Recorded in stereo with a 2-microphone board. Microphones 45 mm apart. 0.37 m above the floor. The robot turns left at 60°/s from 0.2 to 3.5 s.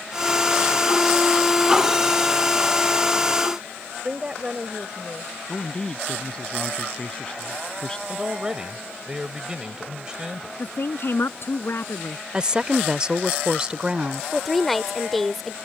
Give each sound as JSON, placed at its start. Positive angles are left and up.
{"t": 4.0, "sound": "a woman speaking", "side_deg": -20}
{"t": 5.5, "sound": "a man speaking", "side_deg": 20}
{"t": 8.1, "sound": "a man speaking", "side_deg": -15}
{"t": 10.6, "sound": "a woman speaking", "side_deg": 60}
{"t": 12.3, "sound": "a woman speaking", "side_deg": -20}
{"t": 14.3, "sound": "a woman speaking", "side_deg": 5}